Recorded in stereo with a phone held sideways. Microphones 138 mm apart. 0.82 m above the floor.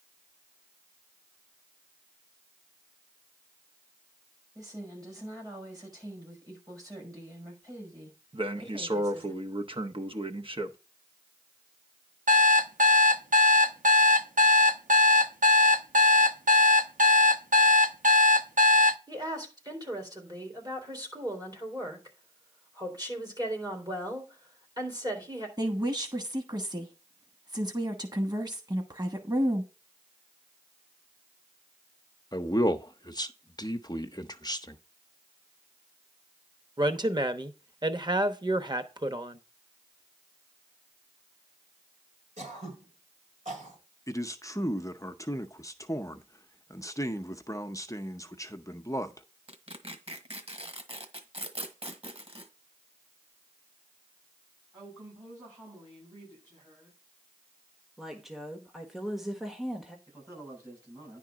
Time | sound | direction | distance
4.5 | a woman speaking | 30° right (ahead or behind) | 5 m
8.3 | a man speaking | 40° right (ahead or behind) | 1.0 m
12.3 | an alarm clock | 80° right | 0.6 m
19.1 | a woman speaking | 30° right (ahead or behind) | 3.5 m
25.6 | a woman speaking | 30° right (ahead or behind) | 1.2 m
32.3 | a man speaking | 30° left (ahead or behind) | 0.8 m
36.8 | a woman speaking | 35° right (ahead or behind) | 0.9 m
42.4 | throat clearing | 60° right (ahead or behind) | 2.5 m
44.1 | a man speaking | 25° left (ahead or behind) | 0.7 m
49.5 | tearing paper | 50° right (ahead or behind) | 1.4 m
54.7 | a woman speaking | 35° right (ahead or behind) | 5.5 m
58.0 | a woman speaking | centre (ahead or behind) | 1.3 m
60.1 | a man speaking | 25° right (ahead or behind) | 7 m